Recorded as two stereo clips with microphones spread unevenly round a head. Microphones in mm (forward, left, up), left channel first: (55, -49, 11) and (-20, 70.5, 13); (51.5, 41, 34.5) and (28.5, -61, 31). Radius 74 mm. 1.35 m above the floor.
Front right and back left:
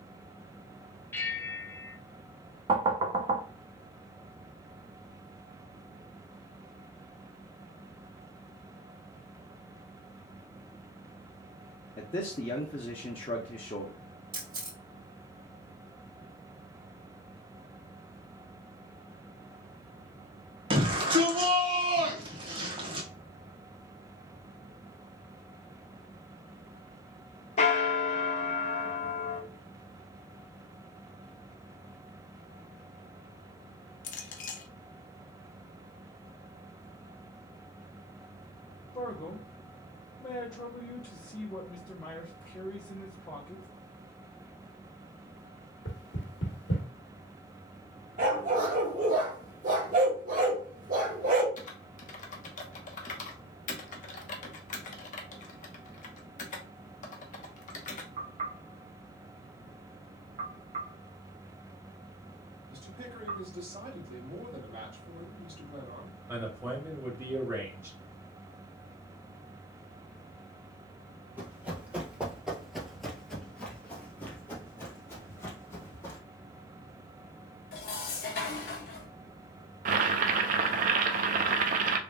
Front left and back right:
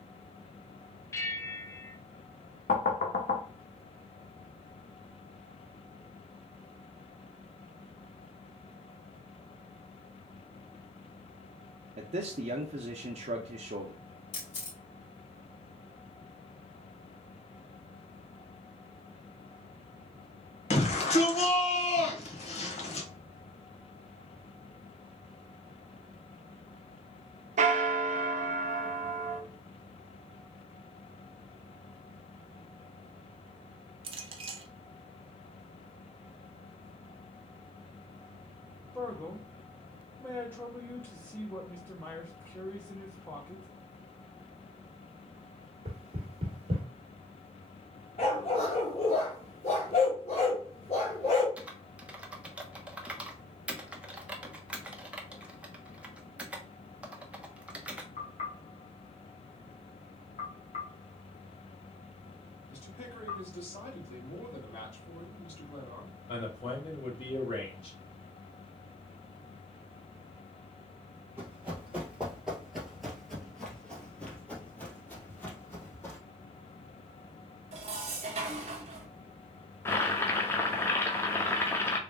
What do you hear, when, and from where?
1.1 s a bell: 15° left, 0.8 m
2.7 s knocking: 70° left, 0.6 m
12.0 s a man speaking: 115° right, 0.6 m
14.3 s a camera shutter: 70° left, 2.5 m
20.7 s a shout: 70° left, 1.6 m
27.6 s a bell: 110° right, 0.5 m
34.0 s a clink: 80° right, 0.6 m
38.9 s a man speaking: 5° left, 1.1 m
45.9 s knocking: 80° right, 1.1 m
48.2 s a dog barking: 110° left, 1.2 m
51.6 s typing on a keyboard: 25° right, 0.9 m
58.2 s knocking: 85° left, 1.8 m
62.7 s a man speaking: 75° left, 2 m
66.3 s a man speaking: 50° left, 2 m
71.4 s running footsteps: 170° right, 1.5 m; by 76.2 s 10° left, 2.5 m
77.7 s dishes clattering: 85° right, 1.0 m
79.8 s boiling: 145° left, 0.5 m